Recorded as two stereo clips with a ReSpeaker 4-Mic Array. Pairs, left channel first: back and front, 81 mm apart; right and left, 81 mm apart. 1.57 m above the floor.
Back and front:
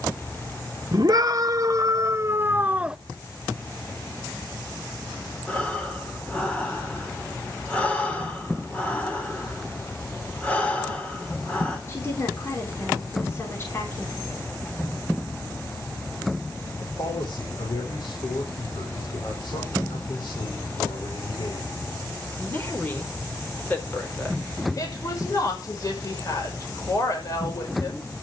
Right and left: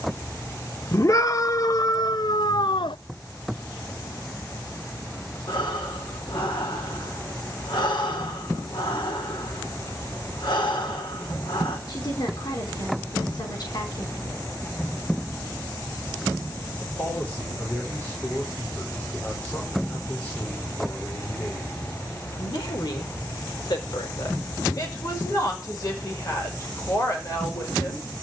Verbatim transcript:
No! She did not quite expect so much accuracy. The policy of every storekeeper is to have something happen soon for a rainy day. Very, said Bertha. It was not as if he had Coronel with him.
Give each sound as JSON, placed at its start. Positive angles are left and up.
{"t": 0.9, "sound": "a scream", "azimuth_deg": -40, "distance_m": 1.3}
{"t": 5.5, "sound": "breathing", "azimuth_deg": -105, "distance_m": 3.5}
{"t": 11.9, "sound": "a woman speaking", "azimuth_deg": -120, "distance_m": 5.5}
{"t": 16.8, "sound": "a man speaking", "azimuth_deg": -155, "distance_m": 5.5}
{"t": 22.4, "sound": "a woman speaking", "azimuth_deg": -115, "distance_m": 4.5}
{"t": 24.8, "sound": "a woman speaking", "azimuth_deg": -135, "distance_m": 6.0}